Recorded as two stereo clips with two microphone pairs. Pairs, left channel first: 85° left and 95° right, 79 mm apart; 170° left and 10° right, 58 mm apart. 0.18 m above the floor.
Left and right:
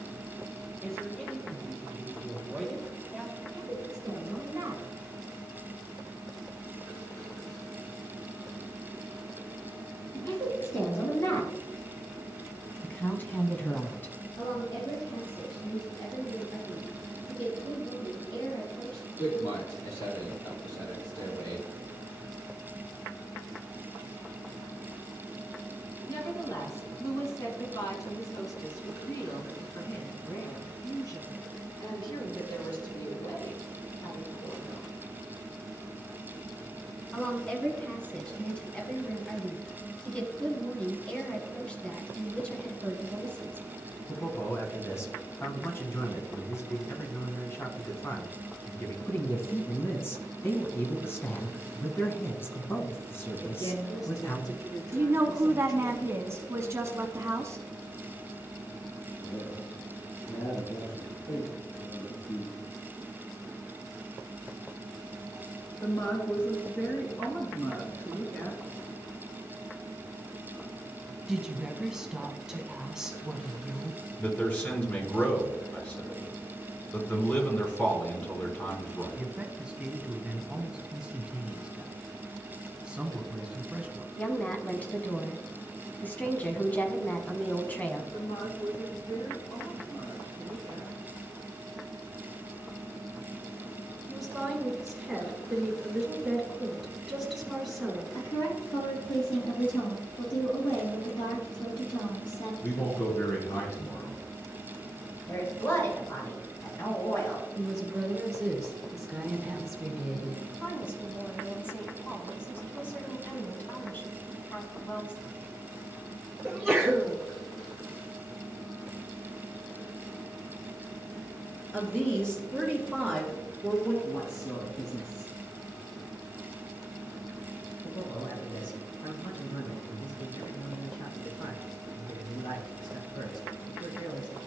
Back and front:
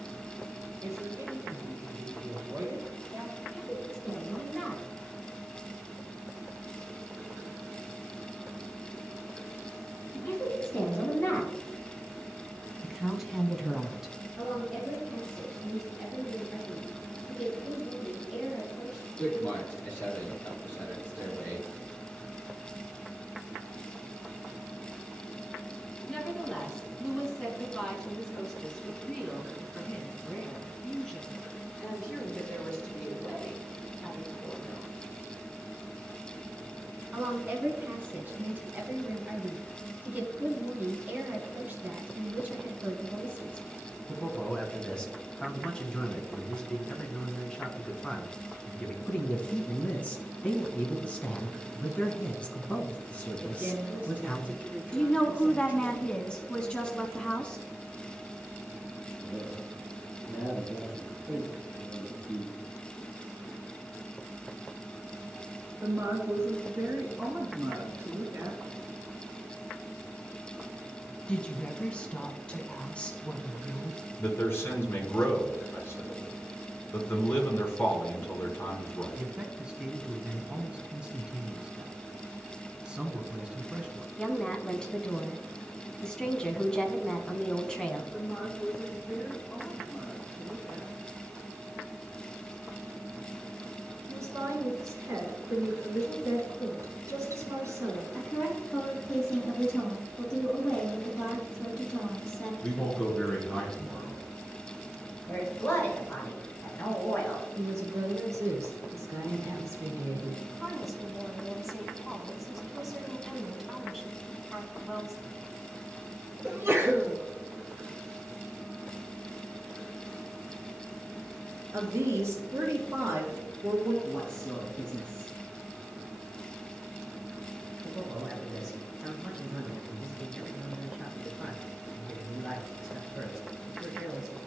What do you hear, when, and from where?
0.8 s a man speaking: 5° right, 2.5 m
3.4 s a woman speaking: 100° right, 2 m
10.1 s a woman speaking: 125° left, 4 m
12.8 s a woman speaking: 70° left, 1.1 m
14.4 s a woman speaking: 80° left, 4 m
19.2 s a man speaking: 110° left, 4 m
26.1 s a woman speaking: 95° left, 2.5 m
31.8 s a woman speaking: 100° left, 4 m
37.1 s a woman speaking: 15° left, 1.5 m
44.1 s a man speaking: 110° left, 1.3 m
49.1 s a man speaking: 125° left, 1.2 m
53.4 s a woman speaking: 60° left, 3.5 m
54.9 s a woman speaking: 125° right, 1.3 m
59.2 s a man speaking: 90° left, 4 m
65.8 s a woman speaking: 25° left, 2.5 m
71.3 s a woman speaking: 165° right, 1.0 m
74.2 s a man speaking: 140° left, 2 m
79.2 s a man speaking: 45° right, 1.1 m
84.2 s a woman speaking: 120° left, 1.1 m
88.1 s a woman speaking: 95° left, 3.5 m
94.1 s a woman speaking: 5° right, 3.5 m
98.1 s a woman speaking: 95° left, 4 m
102.6 s a man speaking: 95° left, 1.7 m
105.3 s a woman speaking: 130° left, 3 m
107.5 s a woman speaking: 10° right, 2.5 m
110.5 s a woman speaking: 80° left, 1.7 m
116.4 s a sneeze: 5° right, 2 m
121.7 s a woman speaking: straight ahead, 2.5 m
124.0 s a man speaking: 105° left, 2.5 m
127.8 s a man speaking: 75° left, 2.5 m